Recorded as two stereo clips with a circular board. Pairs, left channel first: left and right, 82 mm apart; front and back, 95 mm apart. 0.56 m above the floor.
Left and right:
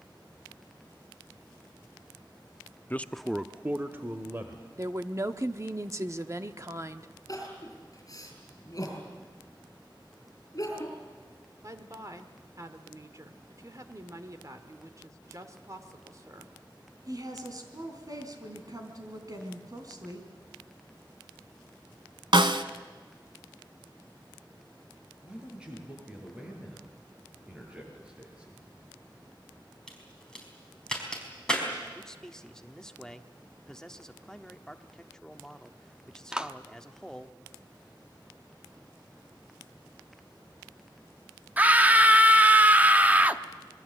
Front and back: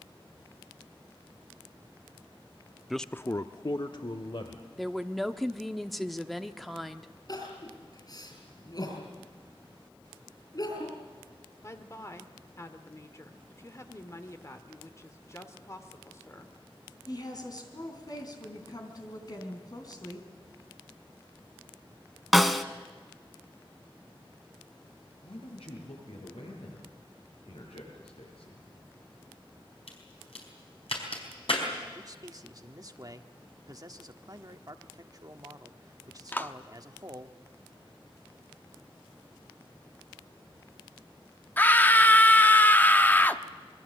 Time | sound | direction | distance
2.9 | a man speaking | 100° left | 0.6 m
4.8 | a woman speaking | 90° right | 1.0 m
7.3 | crying | 45° left | 6 m
11.6 | a woman speaking | 50° right | 1.9 m
17.1 | a woman speaking | 45° right | 4 m
22.3 | a snare drum | 90° right | 1.1 m
25.2 | a man speaking | 10° right | 8 m
29.9 | a crack | 10° left | 4.5 m
31.9 | a man speaking | 165° left | 1.1 m
36.3 | a clap | 25° right | 0.9 m
41.6 | a scream | 45° right | 0.7 m